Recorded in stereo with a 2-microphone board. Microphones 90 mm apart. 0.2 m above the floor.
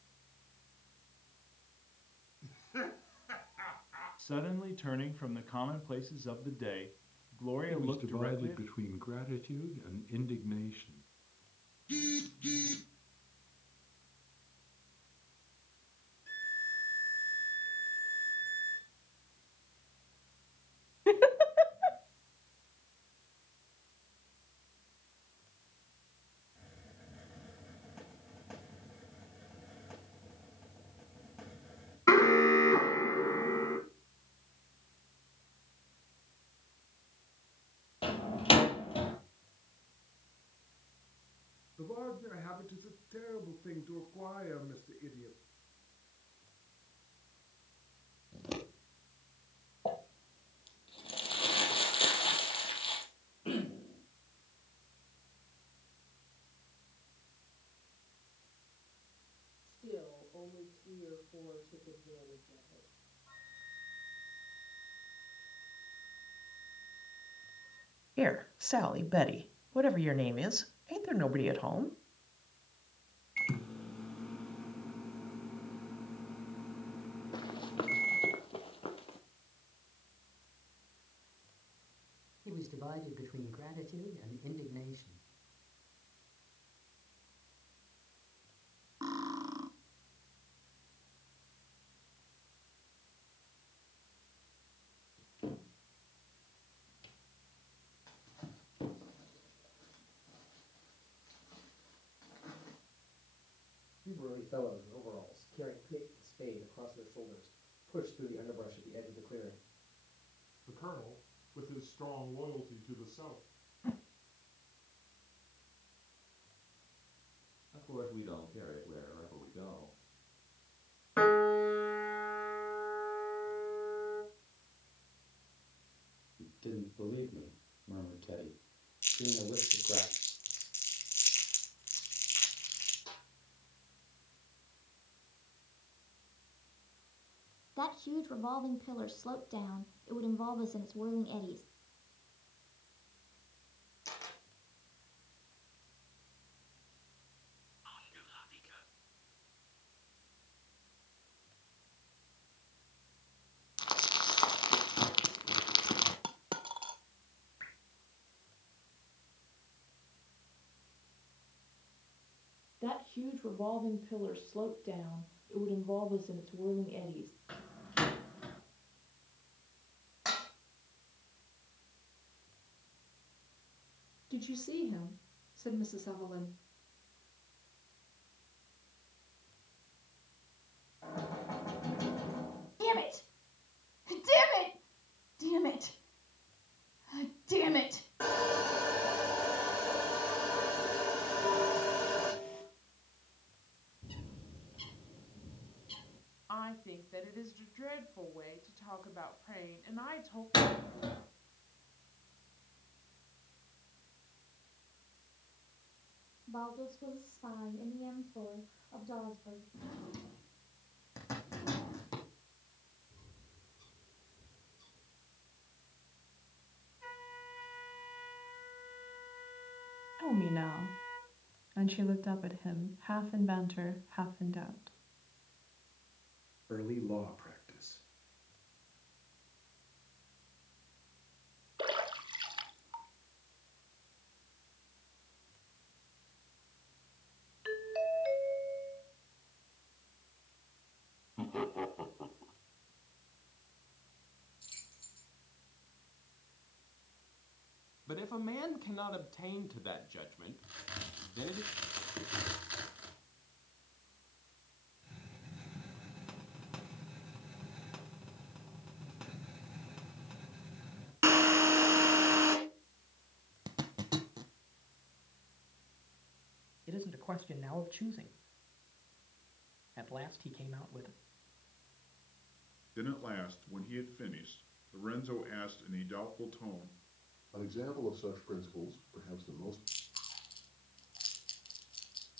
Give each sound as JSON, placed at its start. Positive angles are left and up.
{"t": 2.4, "sound": "laughter", "side_deg": 30, "distance_m": 1.9}
{"t": 4.2, "sound": "a man speaking", "side_deg": 15, "distance_m": 1.2}
{"t": 7.7, "sound": "a man speaking", "side_deg": 20, "distance_m": 1.4}
{"t": 11.9, "sound": "a phone buzzing", "side_deg": 15, "distance_m": 2.5}
{"t": 16.3, "sound": "a violin", "side_deg": 25, "distance_m": 1.1}
{"t": 21.1, "sound": "a giggle", "side_deg": 20, "distance_m": 0.7}
{"t": 26.6, "sound": "a hiss", "side_deg": 0, "distance_m": 7.0}
{"t": 32.1, "sound": "an alarm", "side_deg": 35, "distance_m": 2.5}
{"t": 38.0, "sound": "a door slam", "side_deg": 75, "distance_m": 3.0}
{"t": 41.8, "sound": "a man speaking", "side_deg": 20, "distance_m": 2.0}
{"t": 48.3, "sound": "scissors", "side_deg": 5, "distance_m": 3.5}
{"t": 49.9, "sound": "crumpling", "side_deg": 75, "distance_m": 2.5}
{"t": 53.5, "sound": "throat clearing", "side_deg": 85, "distance_m": 4.5}
{"t": 59.7, "sound": "a woman speaking", "side_deg": 50, "distance_m": 8.5}
{"t": 63.3, "sound": "a flute", "side_deg": 50, "distance_m": 7.5}
{"t": 68.2, "sound": "a woman speaking", "side_deg": -10, "distance_m": 1.1}
{"t": 73.4, "sound": "a microwave", "side_deg": 5, "distance_m": 1.4}
{"t": 77.3, "sound": "running footsteps", "side_deg": 45, "distance_m": 1.4}
{"t": 82.5, "sound": "a man speaking", "side_deg": -35, "distance_m": 2.0}
{"t": 89.0, "sound": "cutlery clinking", "side_deg": -40, "distance_m": 0.8}
{"t": 95.2, "sound": "a cupboard door", "side_deg": 60, "distance_m": 1.7}
{"t": 98.1, "sound": "a drawer", "side_deg": 35, "distance_m": 7.0}
{"t": 104.0, "sound": "a man speaking", "side_deg": 40, "distance_m": 8.0}
{"t": 110.7, "sound": "a man speaking", "side_deg": 45, "distance_m": 2.5}
{"t": 113.8, "sound": "a whoosh", "side_deg": 25, "distance_m": 0.7}
{"t": 117.7, "sound": "a man speaking", "side_deg": 50, "distance_m": 2.5}
{"t": 121.2, "sound": "a piano", "side_deg": 15, "distance_m": 2.5}
{"t": 126.4, "sound": "a man speaking", "side_deg": 65, "distance_m": 5.0}
{"t": 129.0, "sound": "crumpling", "side_deg": 25, "distance_m": 1.8}
{"t": 133.1, "sound": "a snare drum", "side_deg": 55, "distance_m": 8.0}
{"t": 137.8, "sound": "a woman speaking", "side_deg": 45, "distance_m": 1.5}
{"t": 144.1, "sound": "a camera shutter", "side_deg": 35, "distance_m": 4.5}
{"t": 147.8, "sound": "whispering", "side_deg": 5, "distance_m": 1.9}
{"t": 153.8, "sound": "crumpling", "side_deg": 55, "distance_m": 0.9}
{"t": 156.2, "sound": "a dropped coin", "side_deg": -60, "distance_m": 0.8}
{"t": 157.6, "sound": "dripping", "side_deg": 45, "distance_m": 3.5}
{"t": 162.8, "sound": "a woman speaking", "side_deg": 20, "distance_m": 4.5}
{"t": 167.5, "sound": "a door slam", "side_deg": 10, "distance_m": 2.0}
{"t": 170.2, "sound": "dishes clattering", "side_deg": 0, "distance_m": 7.5}
{"t": 174.3, "sound": "a woman speaking", "side_deg": 50, "distance_m": 3.5}
{"t": 181.0, "sound": "knocking", "side_deg": 35, "distance_m": 8.0}
{"t": 182.8, "sound": "a shout", "side_deg": 35, "distance_m": 1.2}
{"t": 188.2, "sound": "sawing", "side_deg": 25, "distance_m": 7.5}
{"t": 191.3, "sound": "a bell", "side_deg": 10, "distance_m": 2.5}
{"t": 194.0, "sound": "a bird", "side_deg": 75, "distance_m": 4.5}
{"t": 196.5, "sound": "a woman speaking", "side_deg": 35, "distance_m": 1.7}
{"t": 200.5, "sound": "a door slam", "side_deg": 55, "distance_m": 3.0}
{"t": 206.5, "sound": "a woman speaking", "side_deg": 60, "distance_m": 7.5}
{"t": 209.7, "sound": "a drawer", "side_deg": 45, "distance_m": 4.5}
{"t": 211.2, "sound": "a zipper", "side_deg": 30, "distance_m": 5.5}
{"t": 213.1, "sound": "a bird", "side_deg": 50, "distance_m": 9.5}
{"t": 217.0, "sound": "a trumpet", "side_deg": -5, "distance_m": 5.0}
{"t": 220.2, "sound": "a woman speaking", "side_deg": -20, "distance_m": 1.3}
{"t": 226.7, "sound": "a man speaking", "side_deg": 25, "distance_m": 4.0}
{"t": 231.8, "sound": "a splash", "side_deg": -55, "distance_m": 1.3}
{"t": 237.7, "sound": "a doorbell", "side_deg": -10, "distance_m": 2.0}
{"t": 241.4, "sound": "laughter", "side_deg": 10, "distance_m": 1.2}
{"t": 244.6, "sound": "keys jangling", "side_deg": 65, "distance_m": 5.5}
{"t": 248.1, "sound": "a man speaking", "side_deg": 45, "distance_m": 1.3}
{"t": 250.6, "sound": "a crack", "side_deg": -15, "distance_m": 3.0}
{"t": 255.0, "sound": "a hiss", "side_deg": -5, "distance_m": 1.8}
{"t": 261.2, "sound": "a drill", "side_deg": -25, "distance_m": 2.5}
{"t": 263.7, "sound": "a zipper", "side_deg": -45, "distance_m": 0.8}
{"t": 266.9, "sound": "a man speaking", "side_deg": -15, "distance_m": 1.4}
{"t": 273.0, "sound": "a man speaking", "side_deg": 15, "distance_m": 2.0}
{"t": 277.5, "sound": "a man speaking", "side_deg": 55, "distance_m": 8.5}
{"t": 279.9, "sound": "chewing", "side_deg": 65, "distance_m": 2.5}